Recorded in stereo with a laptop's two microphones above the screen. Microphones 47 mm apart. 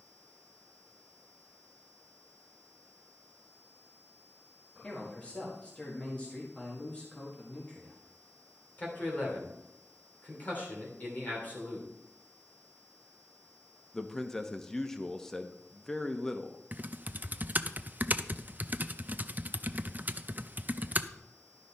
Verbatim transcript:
Carol herself stirred Main Street by a loose coat of nutria. Chapter eleven. Concussion in the Absolute. The princess, as usual, said very little.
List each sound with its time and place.
4.8 s a man speaking: 25° left (ahead or behind), 1.7 m
8.8 s a man speaking: 35° left (ahead or behind), 3 m
13.9 s a man speaking: 10° left (ahead or behind), 1.0 m
16.7 s typing on a keyboard: 35° right (ahead or behind), 0.5 m